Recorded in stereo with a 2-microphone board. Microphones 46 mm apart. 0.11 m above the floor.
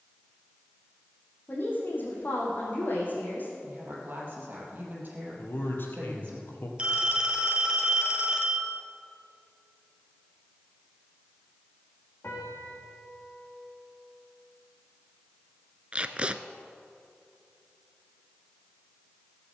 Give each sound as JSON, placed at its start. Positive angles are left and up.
{"t": 1.5, "sound": "a woman speaking", "side_deg": 40, "distance_m": 5.0}
{"t": 3.6, "sound": "a woman speaking", "side_deg": -45, "distance_m": 3.5}
{"t": 5.4, "sound": "a man speaking", "side_deg": 55, "distance_m": 2.5}
{"t": 6.8, "sound": "a phone ringing", "side_deg": -20, "distance_m": 1.8}
{"t": 12.2, "sound": "a piano", "side_deg": 60, "distance_m": 5.0}
{"t": 15.9, "sound": "tape being pulled", "side_deg": -25, "distance_m": 0.5}